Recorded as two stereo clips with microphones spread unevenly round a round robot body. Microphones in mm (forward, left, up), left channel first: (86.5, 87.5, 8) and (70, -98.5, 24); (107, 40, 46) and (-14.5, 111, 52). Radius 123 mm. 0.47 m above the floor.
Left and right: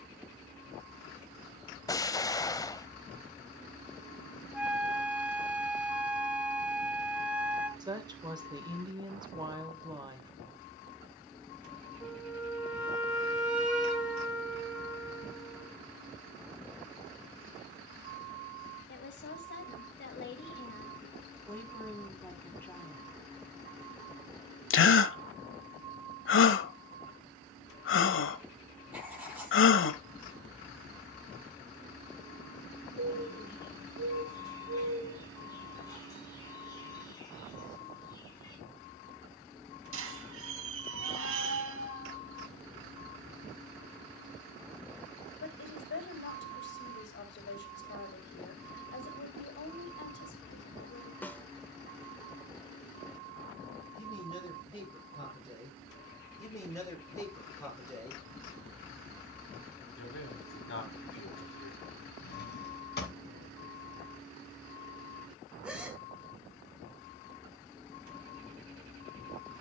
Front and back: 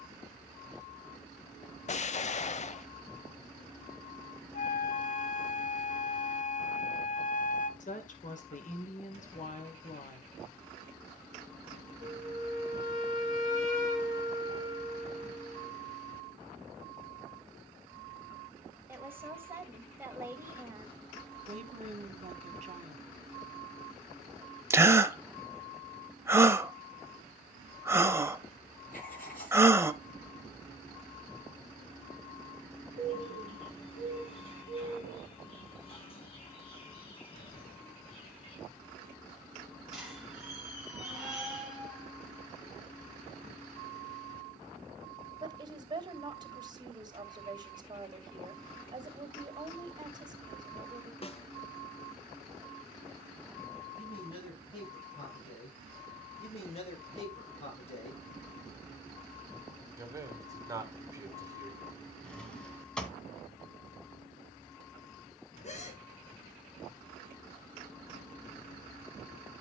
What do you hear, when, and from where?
1.9 s an explosion: 10° left, 0.5 m
4.5 s a flute: 10° right, 0.9 m
7.8 s a woman speaking: 25° right, 1.7 m
12.0 s a flute: 10° right, 4 m
18.9 s a woman speaking: 75° left, 2.5 m
21.5 s a woman speaking: 155° left, 1.1 m
24.7 s a gasp: 75° left, 0.9 m
28.9 s writing: 10° right, 9 m
33.0 s a bird: 15° left, 5 m
39.9 s a squeak: 120° right, 1.2 m
45.4 s a woman speaking: 95° left, 3 m
51.2 s a snare drum: 10° left, 1.2 m
54.0 s a man speaking: 25° left, 7.5 m
56.4 s a man speaking: 15° left, 7.5 m
60.0 s a man speaking: 85° left, 3 m
62.2 s a drawer: 55° left, 2 m
65.6 s a gasp: 10° right, 2 m